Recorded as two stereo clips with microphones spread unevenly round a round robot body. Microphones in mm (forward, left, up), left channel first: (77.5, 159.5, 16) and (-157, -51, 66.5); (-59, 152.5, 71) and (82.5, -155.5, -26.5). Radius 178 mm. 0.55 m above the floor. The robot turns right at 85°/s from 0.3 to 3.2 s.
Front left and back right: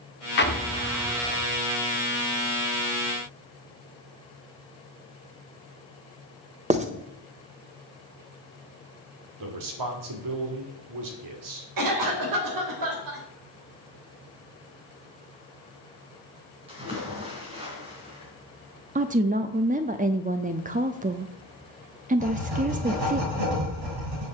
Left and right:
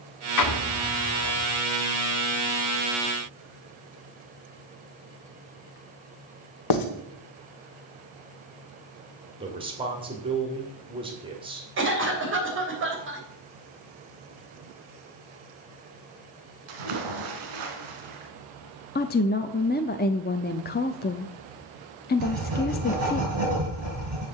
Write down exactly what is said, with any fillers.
The responsibility was his. I do not remember anyone named Cawthorn, and I scarcely think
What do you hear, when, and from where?
0.4 s an explosion: 75° left, 1.5 m; by 1.6 s straight behind, 1.5 m
6.7 s writing: 150° left, 1.4 m
9.4 s a man speaking: 125° right, 2.5 m
11.8 s a cough: 110° right, 2.5 m
16.7 s a splash: 65° right, 2 m
18.9 s a woman speaking: 175° left, 0.6 m
22.2 s writing: 115° right, 6.5 m